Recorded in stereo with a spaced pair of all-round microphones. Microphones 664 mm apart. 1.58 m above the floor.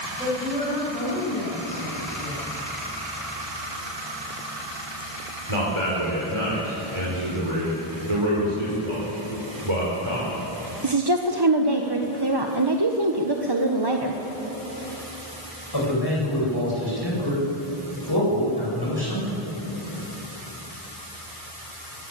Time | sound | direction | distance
0.2 | a woman speaking | 5° right (ahead or behind) | 10 m
5.5 | a man speaking | 45° right (ahead or behind) | 5 m
10.8 | a woman speaking | 35° right (ahead or behind) | 1.3 m
15.7 | a man speaking | 35° left (ahead or behind) | 8.5 m